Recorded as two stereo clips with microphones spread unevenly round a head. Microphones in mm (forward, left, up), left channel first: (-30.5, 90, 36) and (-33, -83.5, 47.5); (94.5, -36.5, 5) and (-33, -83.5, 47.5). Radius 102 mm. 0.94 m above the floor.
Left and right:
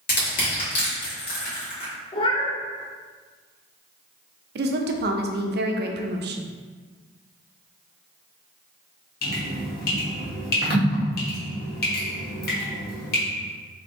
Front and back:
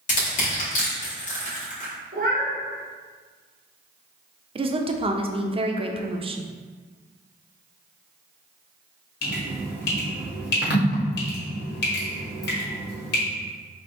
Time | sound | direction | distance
0.1 | crushing | 45° left | 1.7 m
2.1 | a cat meowing | 150° left | 0.6 m
4.5 | a woman speaking | 105° right | 0.7 m
9.2 | dripping | 45° left | 1.2 m